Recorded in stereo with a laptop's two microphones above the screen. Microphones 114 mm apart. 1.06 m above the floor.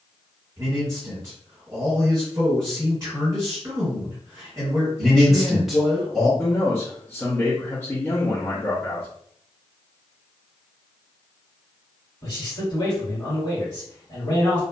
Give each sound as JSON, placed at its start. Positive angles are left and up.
{"t": 0.6, "sound": "a man speaking", "side_deg": -35, "distance_m": 1.1}
{"t": 5.0, "sound": "a man speaking", "side_deg": 0, "distance_m": 0.8}
{"t": 6.4, "sound": "a man speaking", "side_deg": 20, "distance_m": 0.7}
{"t": 12.2, "sound": "a man speaking", "side_deg": 45, "distance_m": 1.7}